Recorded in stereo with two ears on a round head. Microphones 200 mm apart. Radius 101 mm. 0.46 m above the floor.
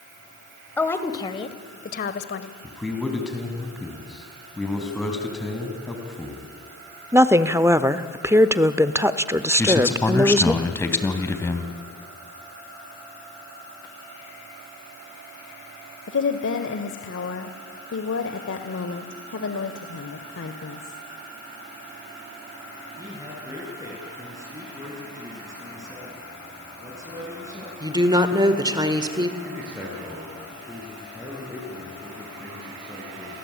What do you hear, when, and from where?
0.8 s a woman speaking: 5° left (ahead or behind), 1.8 m; by 2.5 s 55° left (ahead or behind), 1.6 m
2.6 s a man speaking: 5° left (ahead or behind), 4 m
7.1 s a woman speaking: 10° right (ahead or behind), 0.8 m
9.5 s a man speaking: 10° left (ahead or behind), 2.5 m
16.1 s a woman speaking: 60° left (ahead or behind), 1.5 m
23.0 s a man speaking: 15° right (ahead or behind), 6.5 m
27.8 s a woman speaking: 20° right (ahead or behind), 1.7 m
29.4 s a man speaking: 5° right (ahead or behind), 7.5 m